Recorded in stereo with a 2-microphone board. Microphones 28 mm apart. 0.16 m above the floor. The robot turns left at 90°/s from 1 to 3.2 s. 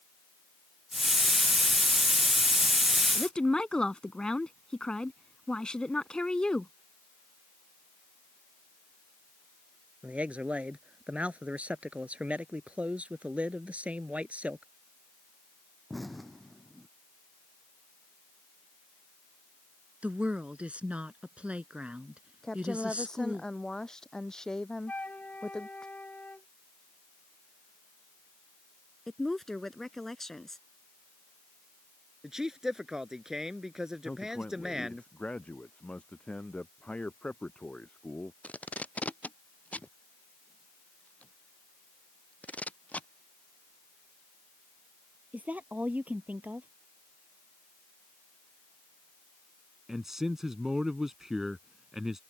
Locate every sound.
3.1 s a woman speaking: 30° left (ahead or behind); by 6.7 s 35° left (ahead or behind)
10.0 s a man speaking: 55° right (ahead or behind)
15.9 s an explosion: centre (ahead or behind)
20.0 s a woman speaking: 50° right (ahead or behind)
22.4 s a woman speaking: 20° left (ahead or behind)
24.9 s a flute: 85° left
29.1 s a woman speaking: 10° left (ahead or behind)
32.2 s a man speaking: 20° right (ahead or behind)
34.0 s a man speaking: 45° left (ahead or behind)
38.4 s tape being pulled: 60° left (ahead or behind)
45.3 s a woman speaking: 70° right (ahead or behind)
49.9 s a man speaking: 15° right (ahead or behind)